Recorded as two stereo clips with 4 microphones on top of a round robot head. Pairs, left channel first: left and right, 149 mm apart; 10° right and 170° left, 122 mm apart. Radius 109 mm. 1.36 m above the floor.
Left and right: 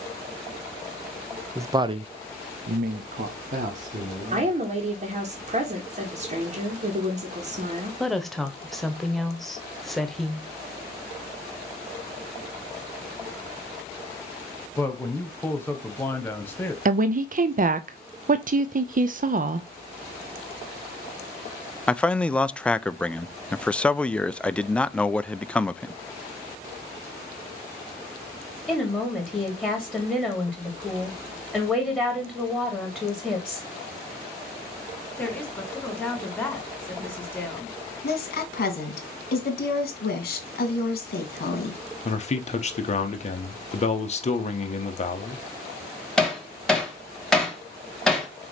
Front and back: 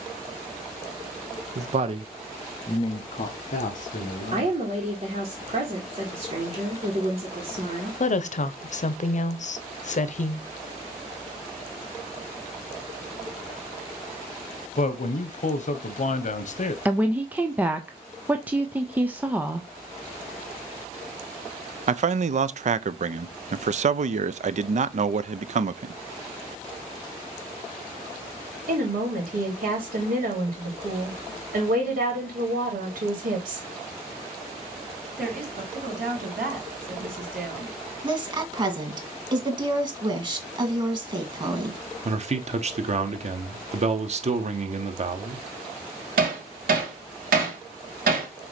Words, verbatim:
His body. You mean the house? Yeah. I am the lady of the house at present, said the stranger, with a whimsical smile. Let us talk of something else, said he. But when you pull us up the blind downstairs... And when he came back, what do you think he saw? I finally lost track of Brigham, and for several years I did not know what had become of him. In a moment he had cast a minnow into the pool, and waded out into the water to his hips. There is but little doubt of that, said Missus Dale. This, at present, is the dearest wish of yours faithfully. When her feet touched the ground again, the bell was still ringing in the valley.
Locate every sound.
1.6 s a woman speaking: 165° right, 1.0 m; by 4.6 s 35° right, 2.5 m
4.3 s a woman speaking: 135° right, 1.6 m
8.0 s a woman speaking: straight ahead, 0.9 m
14.8 s a man speaking: 10° left, 0.9 m
16.9 s a woman speaking: 115° right, 0.7 m
21.9 s a man speaking: 175° left, 0.5 m
28.7 s a woman speaking: 175° left, 2.5 m
35.2 s a woman speaking: 165° left, 3 m
38.0 s a woman speaking: 115° left, 2 m
42.0 s a man speaking: 135° left, 1.4 m
46.2 s hammering: 175° left, 2 m